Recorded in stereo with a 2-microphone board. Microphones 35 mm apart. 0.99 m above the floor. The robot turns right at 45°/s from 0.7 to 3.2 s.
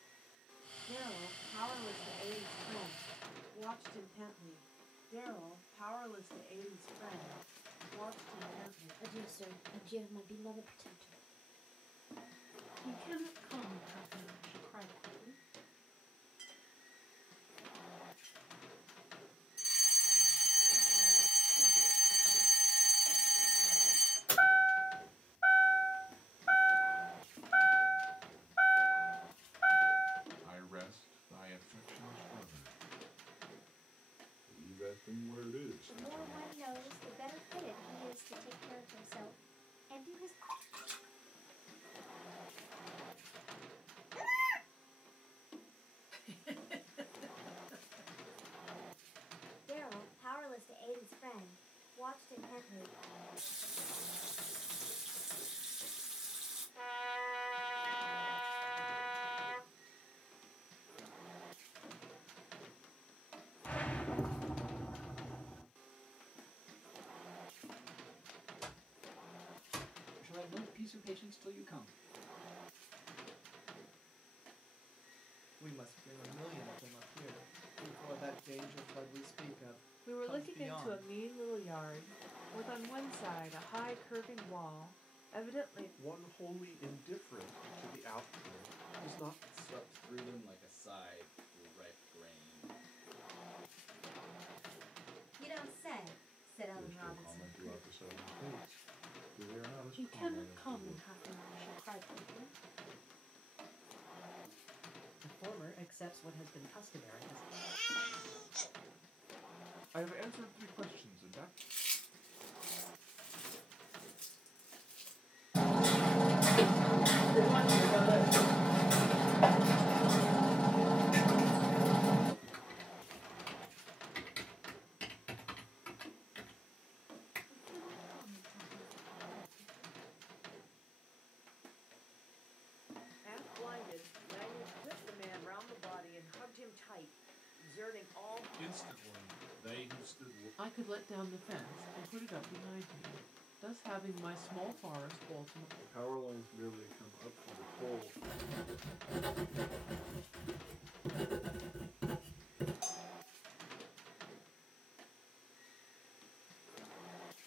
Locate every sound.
0.9 s a woman speaking: 125° right, 1.5 m; by 4.7 s 20° right, 1.5 m
5.1 s a woman speaking: 10° left (ahead or behind), 1.0 m
9.0 s a woman speaking: 25° right (ahead or behind), 1.8 m
12.8 s a woman speaking: 30° right (ahead or behind), 0.9 m
16.4 s a clink: 15° right (ahead or behind), 1.5 m
19.6 s a fire alarm: 25° right (ahead or behind), 2.0 m
24.3 s a chime: 55° left (ahead or behind), 0.9 m
30.4 s a man speaking: 50° right (ahead or behind), 1.1 m
34.5 s a man speaking: 30° right (ahead or behind), 1.3 m
35.9 s a woman speaking: 35° right (ahead or behind), 0.6 m
40.4 s a splash: 45° right (ahead or behind), 1.4 m
44.1 s a baby crying: 25° right (ahead or behind), 0.7 m
46.1 s a giggle: 10° left (ahead or behind), 1.5 m
49.7 s a woman speaking: 60° left (ahead or behind), 0.8 m
53.4 s a running tap: 15° right (ahead or behind), 0.8 m
56.8 s a trumpet: centre (ahead or behind), 1.7 m
63.6 s a whoosh: 45° left (ahead or behind), 0.5 m
68.6 s an alarm clock: centre (ahead or behind), 1.7 m
70.2 s a man speaking: 20° left (ahead or behind), 2 m
75.6 s a woman speaking: 10° left (ahead or behind), 0.7 m
80.1 s a woman speaking: 35° left (ahead or behind), 0.6 m
86.0 s a man speaking: 75° left (ahead or behind), 0.7 m
89.4 s a man speaking: 35° right (ahead or behind), 1.2 m
95.4 s a woman speaking: 20° left (ahead or behind), 1.9 m
96.8 s a man speaking: 65° right (ahead or behind), 0.7 m
100.0 s a woman speaking: 25° left (ahead or behind), 1.1 m
105.2 s a man speaking: 35° left (ahead or behind), 0.8 m
107.5 s a baby crying: 25° left (ahead or behind), 1.0 m
109.9 s a man speaking: 45° right (ahead or behind), 0.6 m
111.6 s chewing: 35° left (ahead or behind), 1.0 m
115.5 s hammering: 35° left (ahead or behind), 1.2 m
122.4 s typing on a keyboard: 45° left (ahead or behind), 0.8 m
127.5 s a woman speaking: 60° right (ahead or behind), 1.1 m
133.2 s a woman speaking: 45° left (ahead or behind), 0.7 m
138.6 s a man speaking: 20° right (ahead or behind), 1.8 m
140.6 s a woman speaking: 20° right (ahead or behind), 0.6 m
145.8 s a man speaking: 10° left (ahead or behind), 1.2 m
148.2 s writing: 5° right (ahead or behind), 1.9 m
152.8 s a bell: 30° right (ahead or behind), 1.0 m